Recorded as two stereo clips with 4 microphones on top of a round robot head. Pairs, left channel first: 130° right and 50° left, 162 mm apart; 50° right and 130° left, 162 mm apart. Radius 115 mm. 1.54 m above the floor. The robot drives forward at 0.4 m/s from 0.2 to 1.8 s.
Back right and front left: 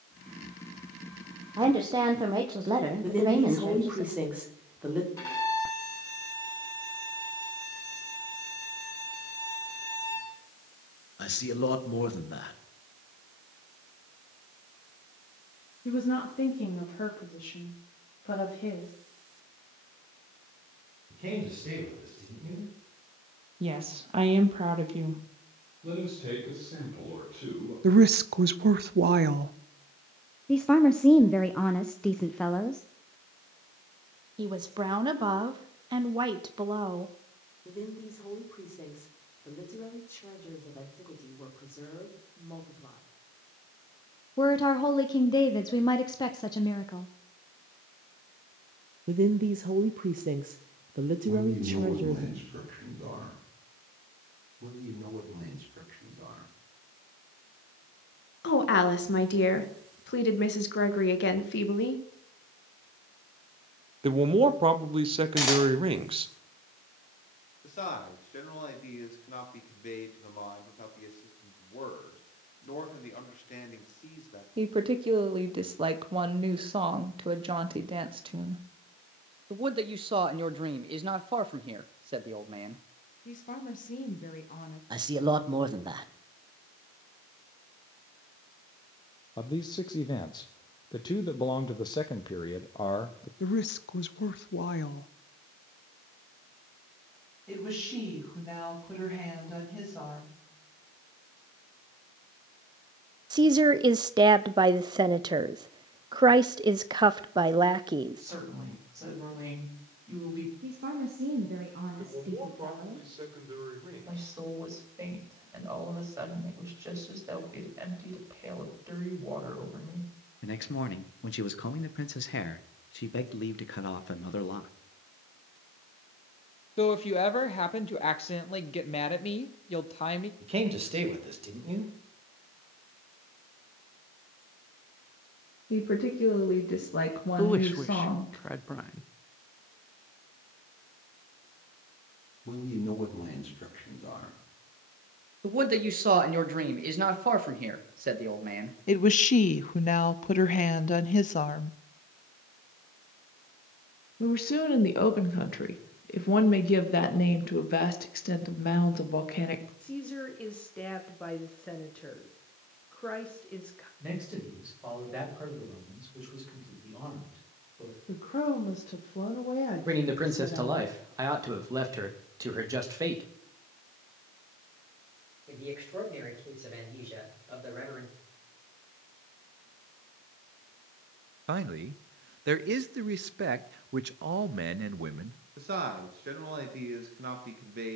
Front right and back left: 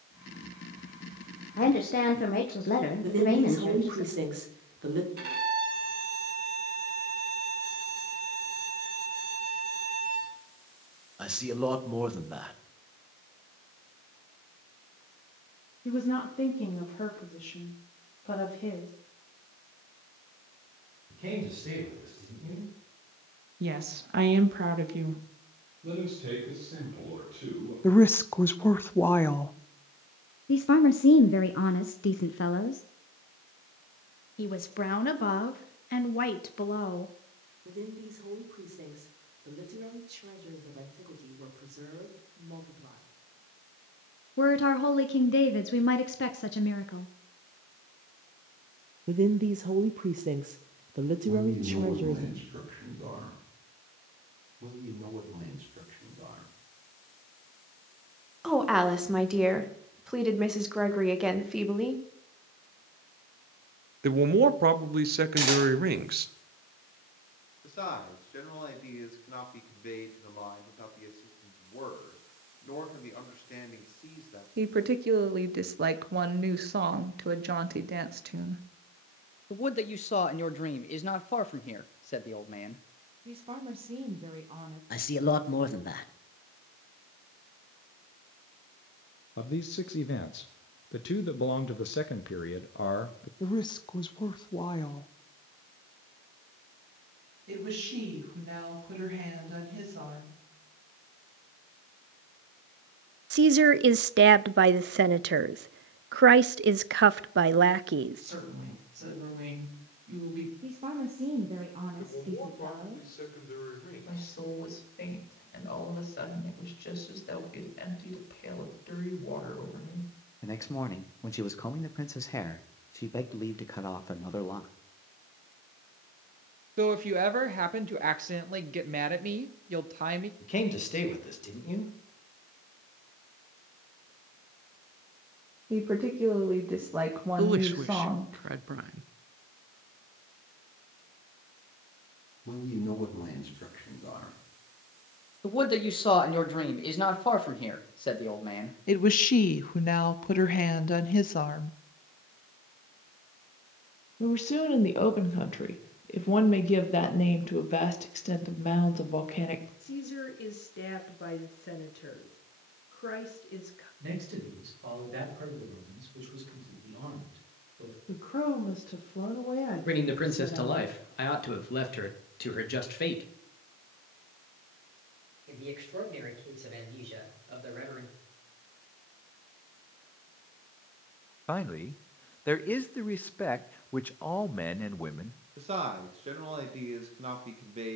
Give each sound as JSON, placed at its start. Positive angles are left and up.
{"t": 1.6, "sound": "a woman speaking", "azimuth_deg": -15, "distance_m": 1.6}
{"t": 3.0, "sound": "a woman speaking", "azimuth_deg": 130, "distance_m": 4.0}
{"t": 5.2, "sound": "a violin", "azimuth_deg": 155, "distance_m": 6.5}
{"t": 11.2, "sound": "a man speaking", "azimuth_deg": -145, "distance_m": 1.7}
{"t": 15.8, "sound": "a woman speaking", "azimuth_deg": -95, "distance_m": 3.0}
{"t": 21.1, "sound": "a man speaking", "azimuth_deg": 90, "distance_m": 7.5}
{"t": 23.6, "sound": "a woman speaking", "azimuth_deg": 105, "distance_m": 1.7}
{"t": 25.8, "sound": "a man speaking", "azimuth_deg": 105, "distance_m": 6.5}
{"t": 27.8, "sound": "a woman speaking", "azimuth_deg": 30, "distance_m": 0.8}
{"t": 30.5, "sound": "a woman speaking", "azimuth_deg": -45, "distance_m": 0.7}
{"t": 34.4, "sound": "a woman speaking", "azimuth_deg": -15, "distance_m": 1.4}
{"t": 37.6, "sound": "a woman speaking", "azimuth_deg": 150, "distance_m": 4.0}
{"t": 44.4, "sound": "a woman speaking", "azimuth_deg": -65, "distance_m": 1.0}
{"t": 49.1, "sound": "a woman speaking", "azimuth_deg": 90, "distance_m": 0.8}
{"t": 51.3, "sound": "a man speaking", "azimuth_deg": 100, "distance_m": 5.0}
{"t": 54.6, "sound": "a man speaking", "azimuth_deg": 85, "distance_m": 4.5}
{"t": 58.4, "sound": "a woman speaking", "azimuth_deg": -140, "distance_m": 2.0}
{"t": 64.0, "sound": "a man speaking", "azimuth_deg": 105, "distance_m": 1.0}
{"t": 65.4, "sound": "a camera shutter", "azimuth_deg": 135, "distance_m": 8.0}
{"t": 67.6, "sound": "a man speaking", "azimuth_deg": -90, "distance_m": 3.5}
{"t": 74.6, "sound": "a woman speaking", "azimuth_deg": 110, "distance_m": 1.2}
{"t": 79.5, "sound": "a man speaking", "azimuth_deg": -5, "distance_m": 0.6}
{"t": 83.2, "sound": "a woman speaking", "azimuth_deg": -170, "distance_m": 2.0}
{"t": 84.9, "sound": "a man speaking", "azimuth_deg": -15, "distance_m": 1.1}
{"t": 89.4, "sound": "a man speaking", "azimuth_deg": -65, "distance_m": 0.6}
{"t": 93.4, "sound": "a woman speaking", "azimuth_deg": -115, "distance_m": 0.7}
{"t": 97.5, "sound": "a woman speaking", "azimuth_deg": 135, "distance_m": 9.0}
{"t": 103.3, "sound": "a woman speaking", "azimuth_deg": 115, "distance_m": 0.5}
{"t": 108.2, "sound": "a woman speaking", "azimuth_deg": 120, "distance_m": 9.5}
{"t": 110.6, "sound": "a woman speaking", "azimuth_deg": 80, "distance_m": 2.5}
{"t": 112.0, "sound": "a man speaking", "azimuth_deg": -15, "distance_m": 5.0}
{"t": 114.1, "sound": "a woman speaking", "azimuth_deg": -25, "distance_m": 5.5}
{"t": 120.4, "sound": "a man speaking", "azimuth_deg": -120, "distance_m": 1.2}
{"t": 126.8, "sound": "a woman speaking", "azimuth_deg": 175, "distance_m": 1.1}
{"t": 130.4, "sound": "a man speaking", "azimuth_deg": -5, "distance_m": 2.5}
{"t": 135.7, "sound": "a woman speaking", "azimuth_deg": -150, "distance_m": 2.0}
{"t": 137.4, "sound": "a woman speaking", "azimuth_deg": 150, "distance_m": 0.6}
{"t": 142.4, "sound": "a man speaking", "azimuth_deg": -80, "distance_m": 4.0}
{"t": 145.4, "sound": "a man speaking", "azimuth_deg": 10, "distance_m": 1.8}
{"t": 148.9, "sound": "a woman speaking", "azimuth_deg": -85, "distance_m": 0.7}
{"t": 154.2, "sound": "a woman speaking", "azimuth_deg": -100, "distance_m": 1.7}
{"t": 159.8, "sound": "a woman speaking", "azimuth_deg": -50, "distance_m": 1.8}
{"t": 164.0, "sound": "a man speaking", "azimuth_deg": 130, "distance_m": 9.0}
{"t": 168.1, "sound": "a woman speaking", "azimuth_deg": -85, "distance_m": 1.9}
{"t": 169.8, "sound": "a man speaking", "azimuth_deg": -20, "distance_m": 1.7}
{"t": 175.5, "sound": "a man speaking", "azimuth_deg": 130, "distance_m": 8.5}
{"t": 181.5, "sound": "a man speaking", "azimuth_deg": 30, "distance_m": 0.7}
{"t": 185.6, "sound": "a man speaking", "azimuth_deg": 80, "distance_m": 2.0}